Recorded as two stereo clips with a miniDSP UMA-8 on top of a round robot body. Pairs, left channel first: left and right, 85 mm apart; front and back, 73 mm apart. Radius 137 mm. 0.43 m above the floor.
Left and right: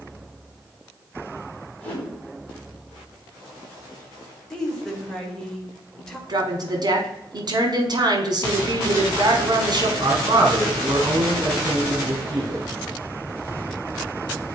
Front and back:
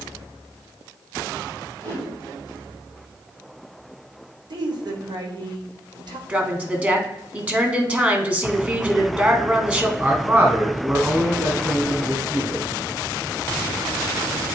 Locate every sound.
1.8 s a whoosh: 165° left, 3.5 m
4.5 s a woman speaking: 170° left, 1.7 m
6.3 s a woman speaking: 115° right, 1.8 m
10.0 s a man speaking: 120° right, 1.8 m